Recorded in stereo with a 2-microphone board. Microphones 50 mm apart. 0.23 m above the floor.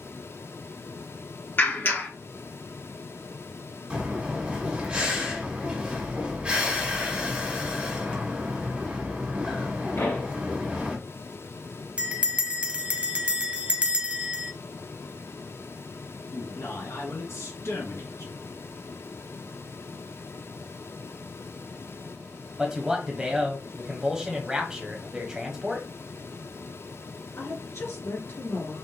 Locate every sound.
1.6 s a clap: 45° left (ahead or behind), 2.5 m
3.9 s breathing: 20° right (ahead or behind), 1.9 m
10.0 s a pop: 65° left (ahead or behind), 3 m
12.0 s a bell: 20° right (ahead or behind), 0.6 m
16.3 s a man speaking: 65° left (ahead or behind), 3 m
22.6 s a man speaking: 10° right (ahead or behind), 1.1 m
27.4 s a woman speaking: 60° left (ahead or behind), 3 m